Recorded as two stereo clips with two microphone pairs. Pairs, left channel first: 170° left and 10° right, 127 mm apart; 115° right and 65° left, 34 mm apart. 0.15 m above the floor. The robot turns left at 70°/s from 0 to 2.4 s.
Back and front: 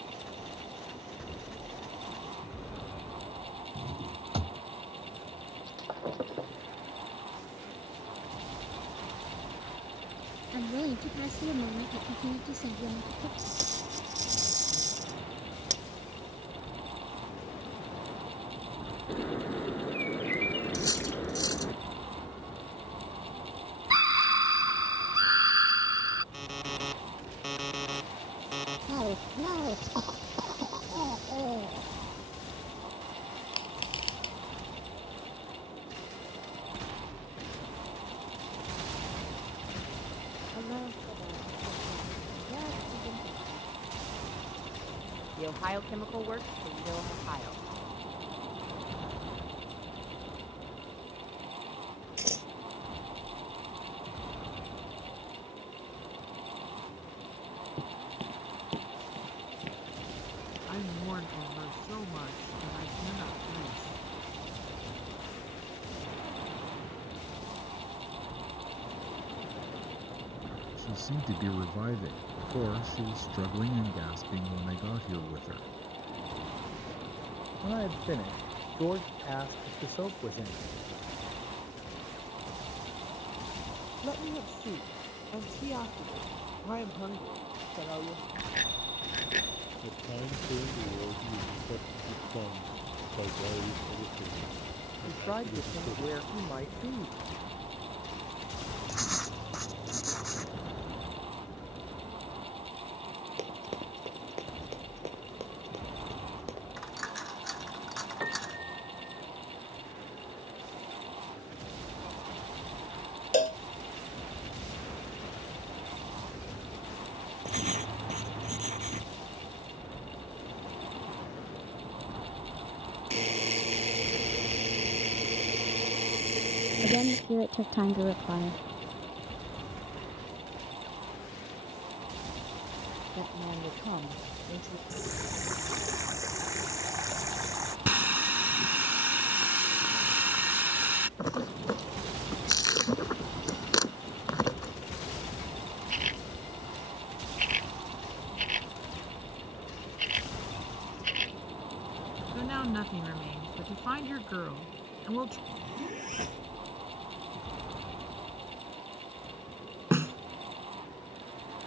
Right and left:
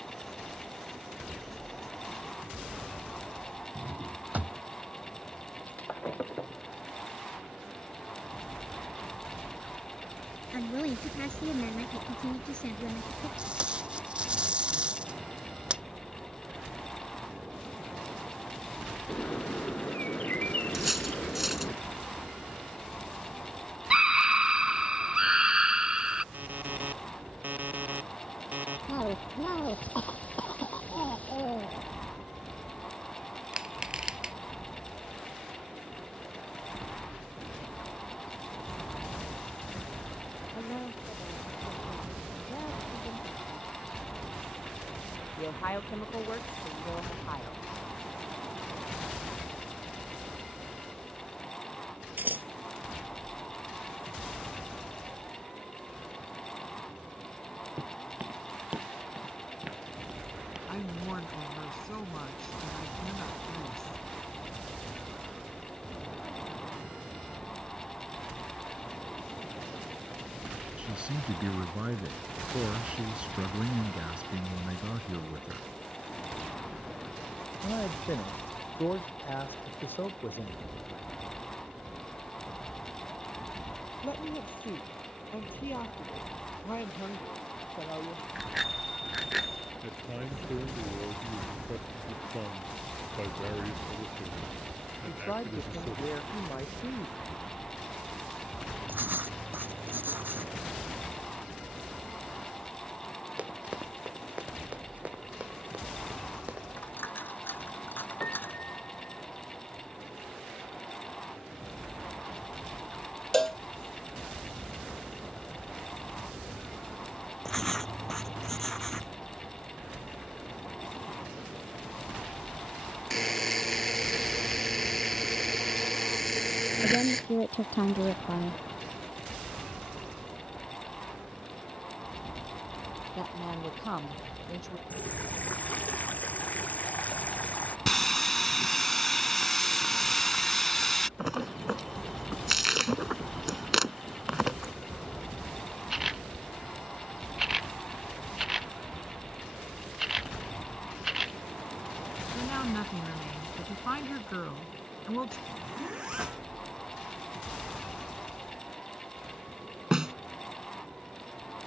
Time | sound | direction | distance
3.8 | a drawer | 30° left | ?
5.7 | breaking glass | 70° right | ?
10.5 | a woman speaking | 60° right | ?
13.4 | tape being pulled | 10° left | ?
19.1 | a bird | 125° right | ?
20.7 | cutlery clinking | 145° left | ?
23.9 | a scream | 20° left | ?
26.3 | an alarm clock | 80° left | ?
28.9 | a cough | 70° right | ?
33.5 | crushing | 125° left | ?
40.5 | a woman speaking | 85° right | ?
45.4 | a woman speaking | 90° right | ?
52.2 | scissors | 60° left | ?
57.8 | footsteps | 35° left | ?
60.7 | a woman speaking | 165° right | ?
70.8 | a man speaking | 35° left | ?
77.6 | a man speaking | 115° right | ?
84.0 | a woman speaking | 120° right | ?
88.3 | a bicycle bell | 25° right | ?
89.8 | a man speaking | 135° left | ?
95.1 | a woman speaking | 115° right | ?
98.9 | writing | 80° left | ?
103.4 | running footsteps | 20° left | ?
106.8 | a dropped coin | 105° right | ?
108.2 | a piano | 90° right | ?
113.3 | a cowbell | 170° left | ?
117.5 | writing | 35° right | ?
123.1 | a buzzer | 35° right | ?
126.8 | a woman speaking | 85° right | ?
133.2 | a woman speaking | 25° right | ?
134.9 | a running tap | 75° right | ?
137.9 | sawing | 60° right | ?
141.2 | a splash | 145° left | ?
145.9 | a camera shutter | 15° right | ?
152.3 | a woman speaking | 95° right | ?
155.5 | a zipper | 5° left | ?
159.9 | a snare drum | 30° left | ?